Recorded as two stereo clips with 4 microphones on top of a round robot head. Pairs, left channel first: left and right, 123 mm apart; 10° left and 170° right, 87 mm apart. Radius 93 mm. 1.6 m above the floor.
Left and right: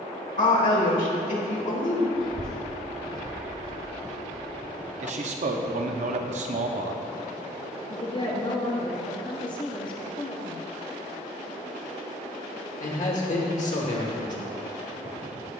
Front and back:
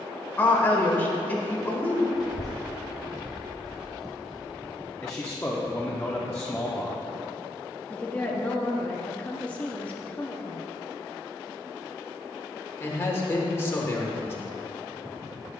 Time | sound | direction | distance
0.4 | a woman speaking | 75° left | 1.4 m
2.1 | a child speaking | 105° left | 0.8 m
5.0 | a man speaking | 65° right | 0.6 m
7.9 | a woman speaking | 70° left | 0.5 m
12.8 | a man speaking | 70° left | 1.3 m